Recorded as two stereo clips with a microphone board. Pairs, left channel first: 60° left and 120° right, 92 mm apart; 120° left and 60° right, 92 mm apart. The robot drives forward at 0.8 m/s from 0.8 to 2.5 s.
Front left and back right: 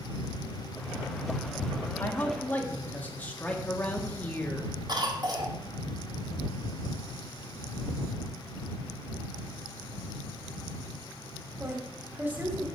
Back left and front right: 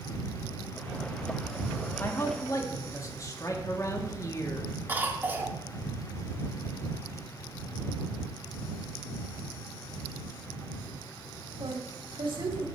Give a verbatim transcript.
I hope lightning doesn't strike around here. Well, there's something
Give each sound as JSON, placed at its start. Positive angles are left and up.
{"t": 2.0, "sound": "a man speaking", "azimuth_deg": 90, "distance_m": 1.3}
{"t": 4.9, "sound": "a cough", "azimuth_deg": -125, "distance_m": 1.6}
{"t": 11.6, "sound": "a woman speaking", "azimuth_deg": -55, "distance_m": 1.5}